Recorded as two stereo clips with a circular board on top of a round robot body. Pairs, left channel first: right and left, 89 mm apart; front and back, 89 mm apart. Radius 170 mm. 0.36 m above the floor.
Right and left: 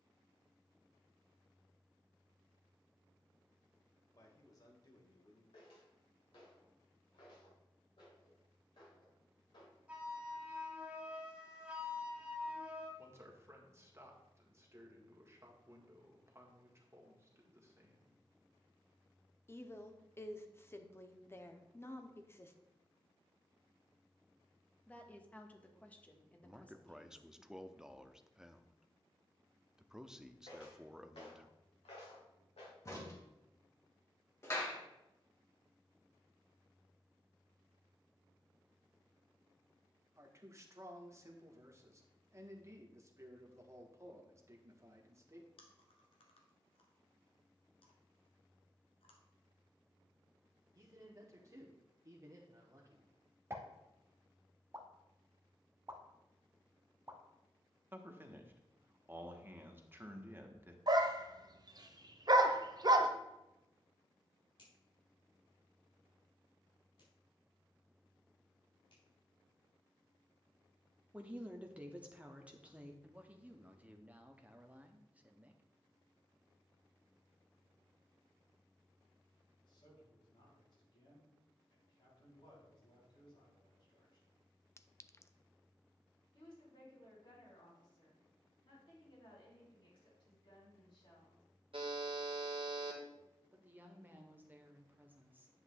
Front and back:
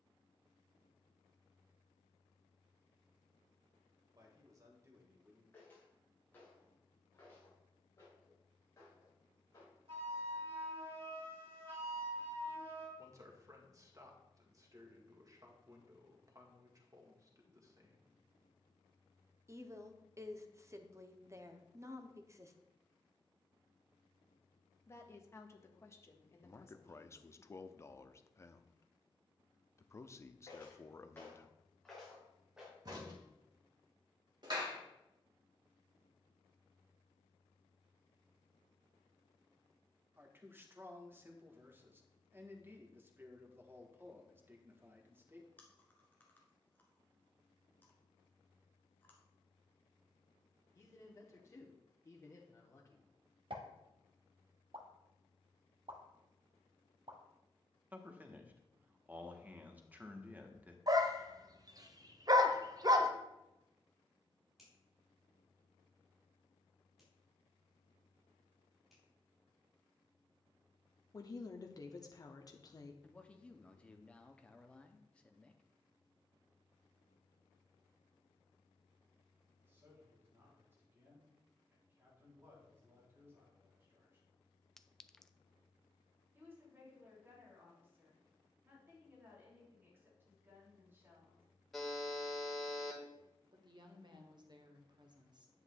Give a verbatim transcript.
Why he was undoing, he wouldn't. Once our friend stopped and stared into a shop window upon which Holmes did the same. Evil is simply there, non-existent. That is out of the question in the, the market price case. Was twelve dollars the pound. The proceeds, therefore, amounted. Are two strong, simple verses, and indeed the spirit of the whole poem is dignified and stately. He's an inventor too, even if unlucky. Supper finished. All hands turned in to... When he learned of David's power to play... And what are you going to do now, Caroline? Said Mick. The subject was not raised again, and Captain Blood was left to his otherwise charge. He was a regular gunner officer, not thinking about anything except his guns and shells. But the young man was there in presence.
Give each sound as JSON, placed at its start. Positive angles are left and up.
{"t": 4.2, "sound": "a man speaking", "azimuth_deg": -135, "distance_m": 2.0}
{"t": 5.5, "sound": "footsteps", "azimuth_deg": -70, "distance_m": 4.0}
{"t": 9.9, "sound": "a flute", "azimuth_deg": 165, "distance_m": 3.0}
{"t": 13.0, "sound": "a man speaking", "azimuth_deg": 140, "distance_m": 1.9}
{"t": 19.5, "sound": "a woman speaking", "azimuth_deg": -140, "distance_m": 1.2}
{"t": 24.9, "sound": "a woman speaking", "azimuth_deg": -30, "distance_m": 1.6}
{"t": 26.4, "sound": "a man speaking", "azimuth_deg": 15, "distance_m": 0.8}
{"t": 30.5, "sound": "footsteps", "azimuth_deg": -55, "distance_m": 3.0}
{"t": 32.9, "sound": "a crack", "azimuth_deg": -140, "distance_m": 3.0}
{"t": 34.4, "sound": "a clap", "azimuth_deg": -150, "distance_m": 2.5}
{"t": 40.2, "sound": "a man speaking", "azimuth_deg": 125, "distance_m": 1.6}
{"t": 45.6, "sound": "chewing", "azimuth_deg": -70, "distance_m": 1.3}
{"t": 50.8, "sound": "a man speaking", "azimuth_deg": 50, "distance_m": 1.4}
{"t": 53.5, "sound": "a pop", "azimuth_deg": 155, "distance_m": 1.0}
{"t": 57.9, "sound": "a man speaking", "azimuth_deg": 130, "distance_m": 1.4}
{"t": 60.9, "sound": "a dog barking", "azimuth_deg": 135, "distance_m": 0.8}
{"t": 64.6, "sound": "a finger snap", "azimuth_deg": -95, "distance_m": 5.0}
{"t": 71.1, "sound": "a woman speaking", "azimuth_deg": 20, "distance_m": 1.0}
{"t": 73.0, "sound": "a man speaking", "azimuth_deg": 55, "distance_m": 1.1}
{"t": 79.6, "sound": "a man speaking", "azimuth_deg": -115, "distance_m": 5.0}
{"t": 84.8, "sound": "a clink", "azimuth_deg": -80, "distance_m": 0.7}
{"t": 86.3, "sound": "a woman speaking", "azimuth_deg": -115, "distance_m": 4.0}
{"t": 91.7, "sound": "a buzzer", "azimuth_deg": 90, "distance_m": 1.9}
{"t": 93.5, "sound": "a woman speaking", "azimuth_deg": 155, "distance_m": 1.5}